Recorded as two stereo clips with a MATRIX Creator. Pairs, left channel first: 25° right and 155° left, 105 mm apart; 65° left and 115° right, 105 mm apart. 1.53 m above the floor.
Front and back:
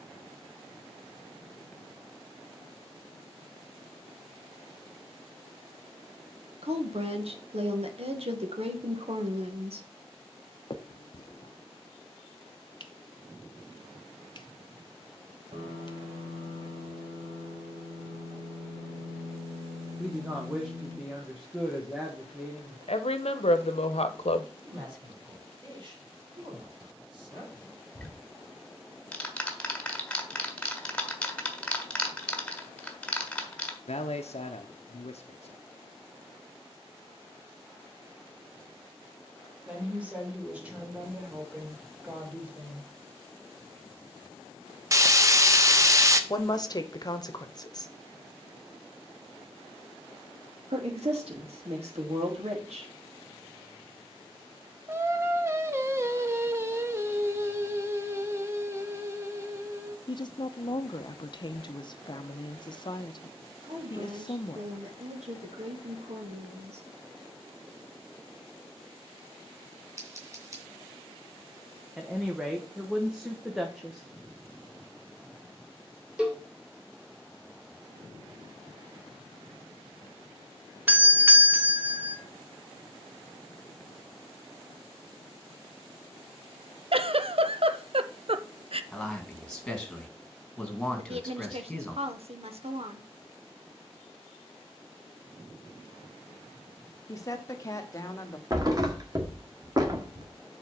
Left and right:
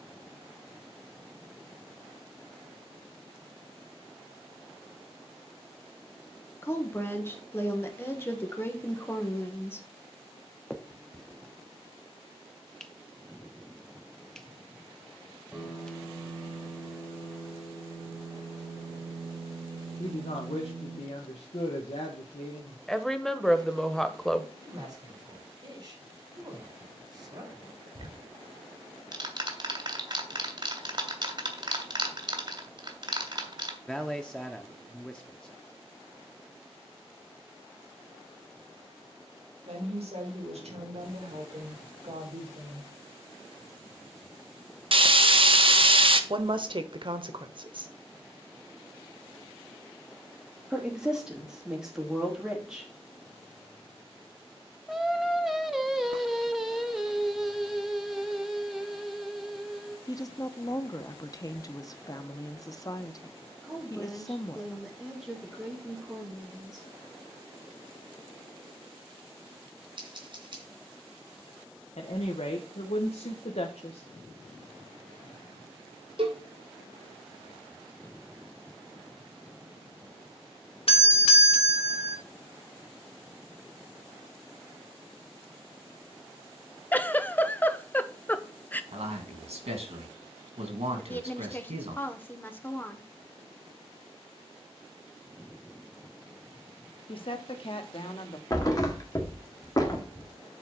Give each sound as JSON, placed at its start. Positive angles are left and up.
{"t": 6.6, "sound": "a woman speaking", "azimuth_deg": 135, "distance_m": 1.5}
{"t": 10.7, "sound": "a finger snap", "azimuth_deg": -15, "distance_m": 0.7}
{"t": 15.5, "sound": "a piano", "azimuth_deg": 160, "distance_m": 3.0}
{"t": 20.0, "sound": "a man speaking", "azimuth_deg": 75, "distance_m": 1.4}
{"t": 22.9, "sound": "a woman speaking", "azimuth_deg": -15, "distance_m": 0.9}
{"t": 24.5, "sound": "a man speaking", "azimuth_deg": -165, "distance_m": 5.0}
{"t": 27.9, "sound": "ticking", "azimuth_deg": -95, "distance_m": 1.7}
{"t": 33.9, "sound": "a man speaking", "azimuth_deg": -15, "distance_m": 0.7}
{"t": 39.6, "sound": "a woman speaking", "azimuth_deg": -125, "distance_m": 2.5}
{"t": 44.9, "sound": "frying", "azimuth_deg": -145, "distance_m": 0.8}
{"t": 46.3, "sound": "a woman speaking", "azimuth_deg": -75, "distance_m": 0.9}
{"t": 50.7, "sound": "a woman speaking", "azimuth_deg": 165, "distance_m": 3.0}
{"t": 54.9, "sound": "singing", "azimuth_deg": 165, "distance_m": 0.9}
{"t": 60.1, "sound": "a woman speaking", "azimuth_deg": 15, "distance_m": 0.8}
{"t": 63.6, "sound": "a woman speaking", "azimuth_deg": 160, "distance_m": 1.8}
{"t": 70.0, "sound": "scissors", "azimuth_deg": -145, "distance_m": 3.0}
{"t": 72.0, "sound": "a woman speaking", "azimuth_deg": 75, "distance_m": 1.0}
{"t": 76.2, "sound": "a cowbell", "azimuth_deg": -120, "distance_m": 2.0}
{"t": 80.9, "sound": "a doorbell", "azimuth_deg": 85, "distance_m": 1.1}
{"t": 86.9, "sound": "a giggle", "azimuth_deg": 140, "distance_m": 0.5}
{"t": 88.9, "sound": "a man speaking", "azimuth_deg": -105, "distance_m": 2.0}
{"t": 91.0, "sound": "a woman speaking", "azimuth_deg": 140, "distance_m": 1.1}
{"t": 97.1, "sound": "a woman speaking", "azimuth_deg": 35, "distance_m": 1.2}
{"t": 98.5, "sound": "a thud", "azimuth_deg": 115, "distance_m": 1.5}